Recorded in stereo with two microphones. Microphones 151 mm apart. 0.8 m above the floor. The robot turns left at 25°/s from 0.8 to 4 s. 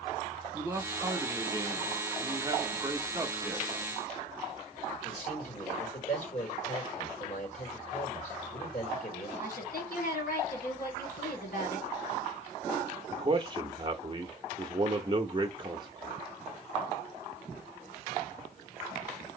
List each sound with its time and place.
0.5 s a man speaking: 20° right (ahead or behind), 0.7 m
5.0 s a man speaking: 50° left (ahead or behind), 3.5 m
9.4 s a woman speaking: 75° left (ahead or behind), 2.5 m
13.1 s a man speaking: 30° right (ahead or behind), 0.8 m